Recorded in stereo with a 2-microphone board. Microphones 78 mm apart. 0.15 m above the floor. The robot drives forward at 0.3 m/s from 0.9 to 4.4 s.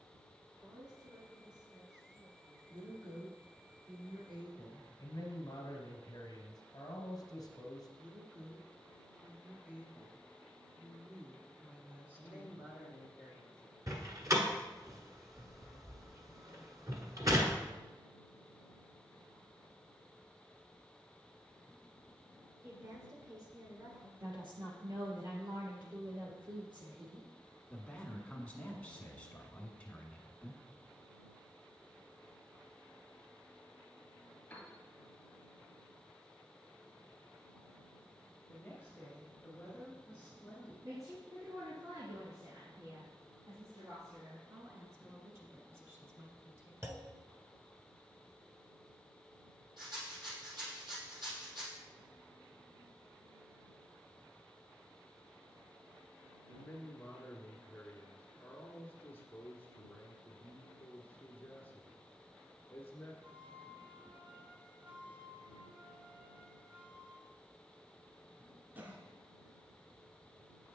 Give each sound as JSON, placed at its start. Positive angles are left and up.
{"t": 0.6, "sound": "a woman speaking", "side_deg": -60, "distance_m": 2.5}
{"t": 2.7, "sound": "a woman speaking", "side_deg": -60, "distance_m": 3.0}
{"t": 5.0, "sound": "a man speaking", "side_deg": 50, "distance_m": 1.5}
{"t": 8.0, "sound": "a woman speaking", "side_deg": -20, "distance_m": 1.1}
{"t": 12.2, "sound": "a man speaking", "side_deg": -30, "distance_m": 2.0}
{"t": 13.9, "sound": "a door slam", "side_deg": -45, "distance_m": 1.3}
{"t": 22.6, "sound": "a woman speaking", "side_deg": -50, "distance_m": 2.5}
{"t": 24.2, "sound": "a woman speaking", "side_deg": -65, "distance_m": 2.5}
{"t": 27.7, "sound": "a man speaking", "side_deg": 15, "distance_m": 1.3}
{"t": 34.5, "sound": "a piano", "side_deg": 20, "distance_m": 1.8}
{"t": 38.5, "sound": "a woman speaking", "side_deg": 15, "distance_m": 2.0}
{"t": 40.8, "sound": "a woman speaking", "side_deg": -45, "distance_m": 2.0}
{"t": 44.5, "sound": "a woman speaking", "side_deg": -35, "distance_m": 1.8}
{"t": 46.8, "sound": "a clunk", "side_deg": -30, "distance_m": 0.8}
{"t": 49.8, "sound": "a rattle", "side_deg": -65, "distance_m": 3.5}
{"t": 56.5, "sound": "a man speaking", "side_deg": 20, "distance_m": 1.5}
{"t": 63.2, "sound": "a flute", "side_deg": -15, "distance_m": 1.3}
{"t": 68.8, "sound": "a cough", "side_deg": -25, "distance_m": 1.8}